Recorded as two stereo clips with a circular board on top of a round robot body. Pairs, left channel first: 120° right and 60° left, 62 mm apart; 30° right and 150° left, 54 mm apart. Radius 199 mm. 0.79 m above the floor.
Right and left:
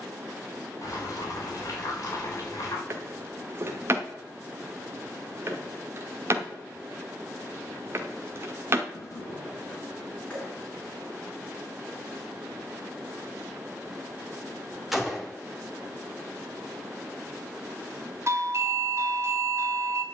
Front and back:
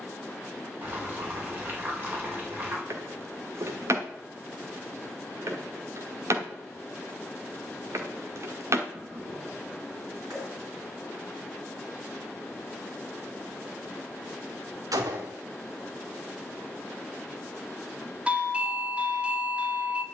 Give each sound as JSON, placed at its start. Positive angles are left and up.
{"t": 0.8, "sound": "boiling", "azimuth_deg": -160, "distance_m": 4.5}
{"t": 2.9, "sound": "a drawer", "azimuth_deg": 115, "distance_m": 1.1}
{"t": 8.9, "sound": "a drawer", "azimuth_deg": -160, "distance_m": 4.5}
{"t": 10.3, "sound": "dripping", "azimuth_deg": 170, "distance_m": 5.0}
{"t": 14.9, "sound": "a gunshot", "azimuth_deg": 150, "distance_m": 0.5}
{"t": 18.3, "sound": "a doorbell", "azimuth_deg": 85, "distance_m": 1.7}